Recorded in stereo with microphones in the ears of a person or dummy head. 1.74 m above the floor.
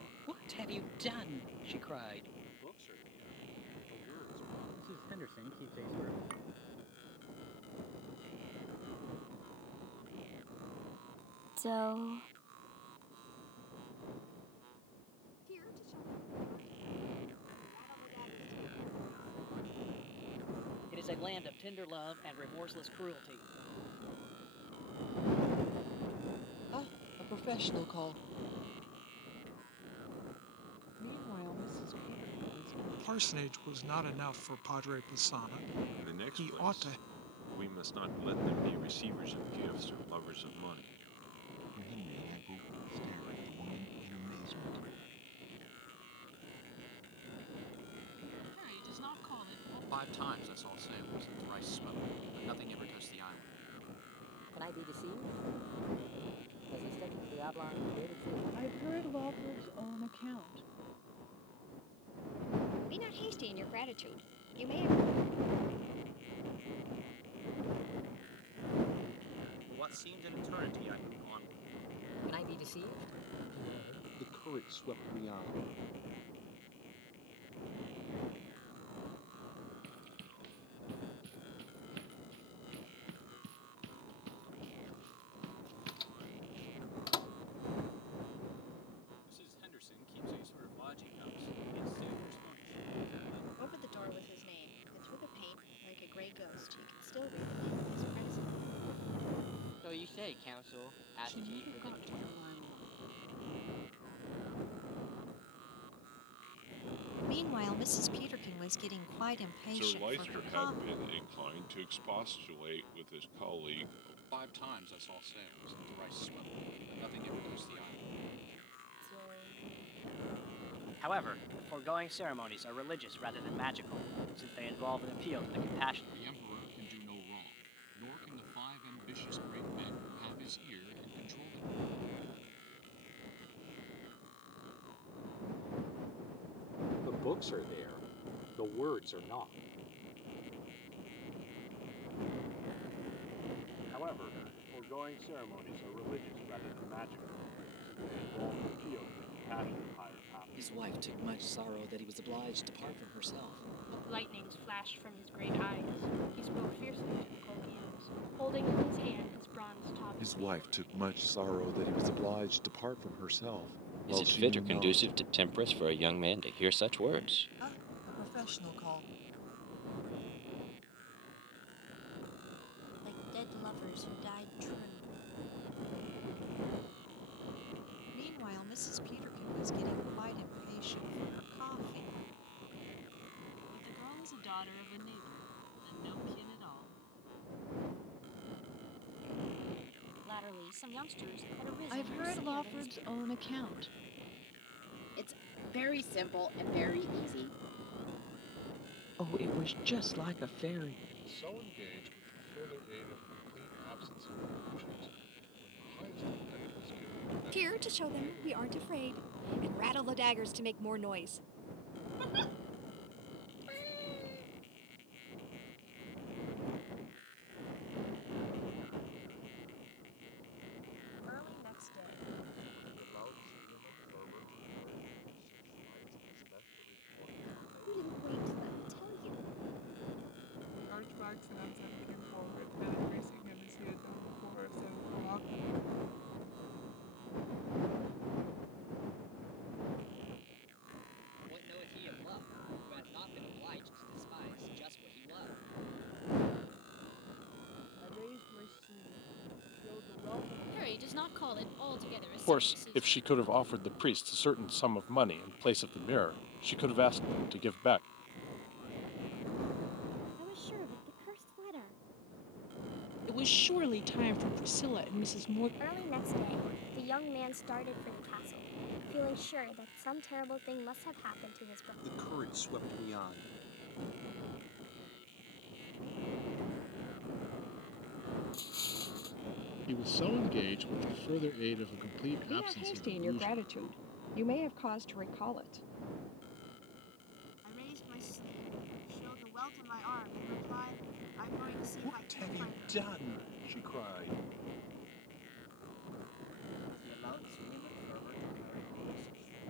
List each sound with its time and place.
0.3 s a man speaking: 5° right (ahead or behind)
2.4 s a man speaking: 35° left (ahead or behind)
4.8 s a man speaking: 10° right (ahead or behind)
6.3 s a clink: 70° right (ahead or behind)
11.6 s a woman speaking: 15° right (ahead or behind)
15.5 s a woman speaking: 90° left
20.9 s a man speaking: 10° left (ahead or behind)
26.7 s a woman speaking: 30° left (ahead or behind)
31.0 s a woman speaking: 20° left (ahead or behind)
32.9 s a man speaking: 80° right
36.0 s a man speaking: 80° right
41.8 s a man speaking: 30° right (ahead or behind)
48.5 s a woman speaking: 80° right
49.9 s a man speaking: 75° right (ahead or behind)
54.5 s a man speaking: 15° right (ahead or behind)
58.5 s a woman speaking: 10° left (ahead or behind)
62.9 s a woman speaking: 35° left (ahead or behind)
69.7 s a man speaking: 70° right (ahead or behind)
72.3 s a man speaking: 85° left
74.2 s a man speaking: 25° left (ahead or behind)
79.8 s running footsteps: 50° right (ahead or behind); by 86.7 s 80° right
85.9 s a microwave: 30° left (ahead or behind)
89.3 s a man speaking: 75° left (ahead or behind)
93.6 s a woman speaking: 70° left (ahead or behind)
97.4 s footsteps: 75° left (ahead or behind)
99.8 s a man speaking: 5° left (ahead or behind)
101.2 s a woman speaking: 70° right (ahead or behind)
107.3 s a woman speaking: 80° left
109.7 s a man speaking: 45° right (ahead or behind)
114.3 s a man speaking: 45° right (ahead or behind)
119.0 s a woman speaking: 25° right (ahead or behind)
121.0 s a man speaking: 5° right (ahead or behind)
126.1 s a man speaking: 50° right (ahead or behind)
137.1 s a man speaking: 25° left (ahead or behind)
143.9 s a man speaking: 10° left (ahead or behind)
150.6 s a man speaking: 40° right (ahead or behind)
154.1 s a woman speaking: 10° left (ahead or behind)
160.2 s a man speaking: 10° right (ahead or behind)
164.1 s a man speaking: 30° right (ahead or behind)
167.6 s a woman speaking: 80° left
173.1 s a woman speaking: 75° left (ahead or behind)
178.1 s a woman speaking: 85° left
183.7 s a woman speaking: 80° left
190.3 s a woman speaking: 20° right (ahead or behind)
191.9 s a woman speaking: 5° right (ahead or behind)
195.2 s a woman speaking: 60° left (ahead or behind)
199.2 s a woman speaking: centre (ahead or behind)
201.1 s a man speaking: centre (ahead or behind)
207.5 s a woman speaking: 45° right (ahead or behind)
212.2 s a giggle: 70° right (ahead or behind)
213.6 s a cat meowing: 20° left (ahead or behind)
221.3 s a woman speaking: 80° left
222.8 s a man speaking: 85° left
227.9 s a woman speaking: 75° left (ahead or behind)
230.8 s a woman speaking: 45° left (ahead or behind)
241.5 s a man speaking: 50° right (ahead or behind)
248.0 s a woman speaking: 5° left (ahead or behind)
250.7 s a woman speaking: 55° left (ahead or behind)
252.5 s a man speaking: 30° left (ahead or behind)
260.4 s a woman speaking: 40° right (ahead or behind)
263.3 s a woman speaking: 45° left (ahead or behind)
265.8 s a woman speaking: 45° left (ahead or behind)
272.0 s a man speaking: 55° left (ahead or behind)
278.5 s an explosion: 25° left (ahead or behind)
279.9 s a man speaking: 35° left (ahead or behind)
282.5 s a woman speaking: 35° left (ahead or behind)
287.6 s a woman speaking: 85° left
292.0 s a man speaking: 20° left (ahead or behind)
296.9 s a man speaking: 55° left (ahead or behind)